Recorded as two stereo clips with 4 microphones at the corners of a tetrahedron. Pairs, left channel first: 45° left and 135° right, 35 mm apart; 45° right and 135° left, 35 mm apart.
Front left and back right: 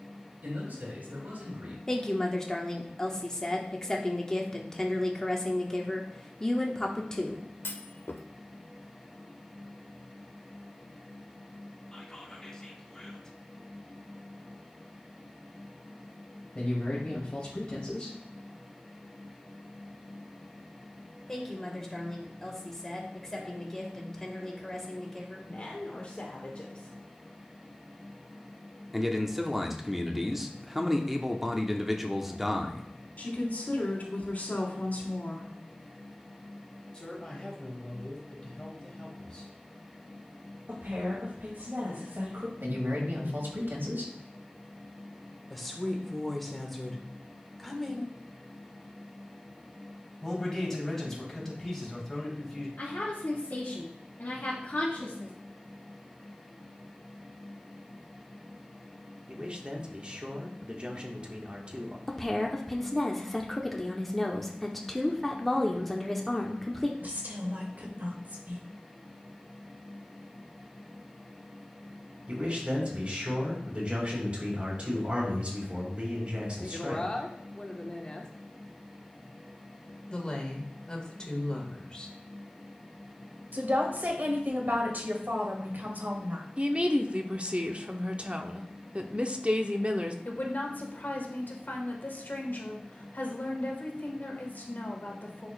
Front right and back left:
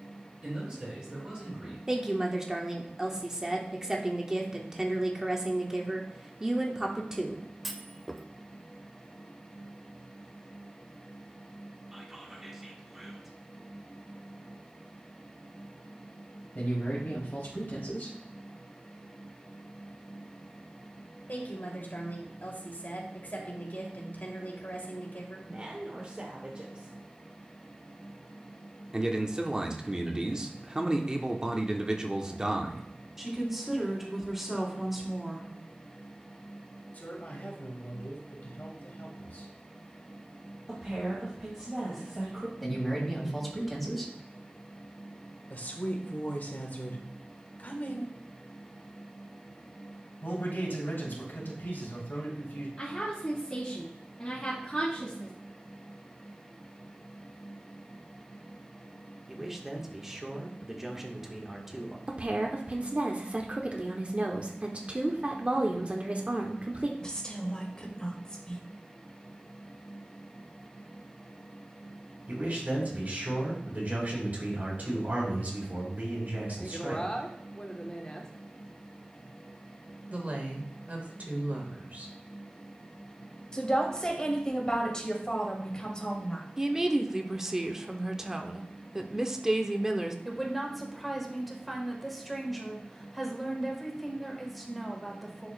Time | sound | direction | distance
0.4 | a man speaking | 170° right | 3.5 m
1.9 | a woman speaking | 90° left | 1.0 m
7.6 | a clunk | 45° left | 0.6 m
11.9 | whispering | 70° left | 1.1 m
16.6 | a man speaking | 15° right | 2 m
21.3 | a woman speaking | 30° right | 2.5 m
25.5 | a woman speaking | 90° left | 1.0 m
28.9 | a man speaking | 155° left | 0.9 m
33.2 | a woman speaking | 50° left | 1.9 m
36.9 | a man speaking | 15° right | 3 m
40.7 | a woman speaking | 160° right | 2 m
42.6 | a man speaking | 135° right | 2.5 m
45.5 | a woman speaking | 40° right | 1.3 m
50.2 | a man speaking | 30° right | 3 m
52.8 | a woman speaking | 10° left | 2.5 m
59.3 | a man speaking | 150° right | 1.2 m
62.1 | a woman speaking | 130° left | 0.8 m
67.0 | a woman speaking | 110° right | 2 m
72.3 | a man speaking | 175° left | 3.5 m
76.6 | a woman speaking | straight ahead | 1.1 m
80.1 | a woman speaking | 105° left | 1.6 m
83.5 | a woman speaking | 110° right | 1.8 m
86.6 | a woman speaking | 155° right | 0.8 m
90.2 | a woman speaking | 45° left | 1.5 m